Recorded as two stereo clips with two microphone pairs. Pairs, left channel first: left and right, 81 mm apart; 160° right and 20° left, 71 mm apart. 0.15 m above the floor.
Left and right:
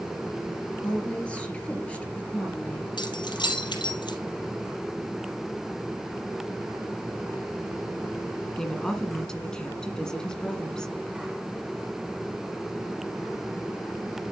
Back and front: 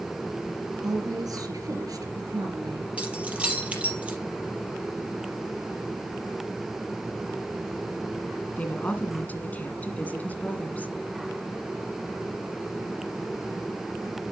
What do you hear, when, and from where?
0.8 s a woman speaking: 15° left, 3.5 m
3.0 s keys jangling: 90° left, 3 m
8.6 s a woman speaking: 160° left, 1.7 m